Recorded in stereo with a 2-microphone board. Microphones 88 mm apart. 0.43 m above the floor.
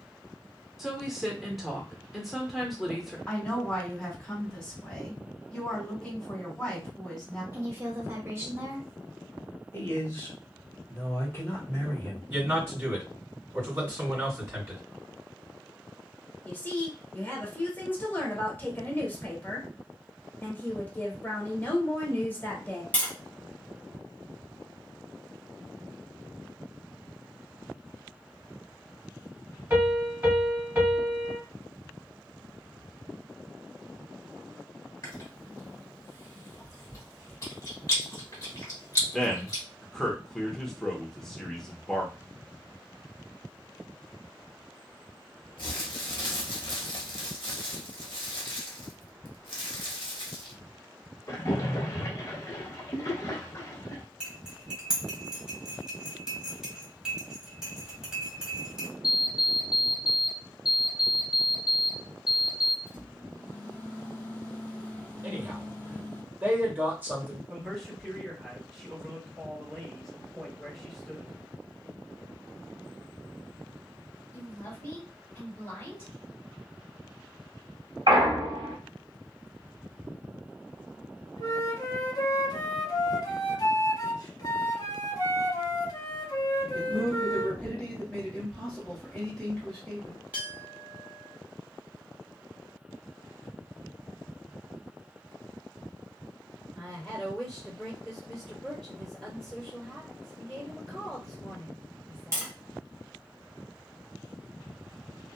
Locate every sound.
0.8 s a woman speaking: centre (ahead or behind), 1.0 m
3.3 s a woman speaking: 15° left (ahead or behind), 2.0 m
7.5 s a woman speaking: 30° right (ahead or behind), 0.9 m
9.7 s a man speaking: 30° left (ahead or behind), 1.1 m
12.3 s a man speaking: 25° right (ahead or behind), 1.8 m
16.4 s a woman speaking: 20° left (ahead or behind), 1.0 m
22.9 s tapping: 20° left (ahead or behind), 1.3 m
29.7 s a piano: 20° right (ahead or behind), 2.0 m
35.0 s chewing: 40° left (ahead or behind), 1.4 m
39.1 s a man speaking: 5° left (ahead or behind), 0.8 m
45.6 s crumpling: 65° left (ahead or behind), 0.8 m
51.3 s a splash: 40° left (ahead or behind), 0.9 m
54.2 s cutlery clinking: 5° right (ahead or behind), 1.3 m
59.0 s an alarm clock: 60° left (ahead or behind), 0.9 m
62.9 s a microwave: 30° left (ahead or behind), 1.7 m
65.2 s a man speaking: 20° right (ahead or behind), 1.3 m
67.5 s a man speaking: 5° left (ahead or behind), 1.4 m
74.3 s a woman speaking: 25° left (ahead or behind), 1.7 m
78.1 s a clunk: 60° right (ahead or behind), 0.7 m
81.4 s a flute: 50° left (ahead or behind), 0.7 m
86.7 s a man speaking: 10° left (ahead or behind), 1.5 m
90.3 s a clink: 20° right (ahead or behind), 1.3 m
96.8 s a woman speaking: 10° left (ahead or behind), 1.7 m
102.3 s tapping: 30° right (ahead or behind), 1.3 m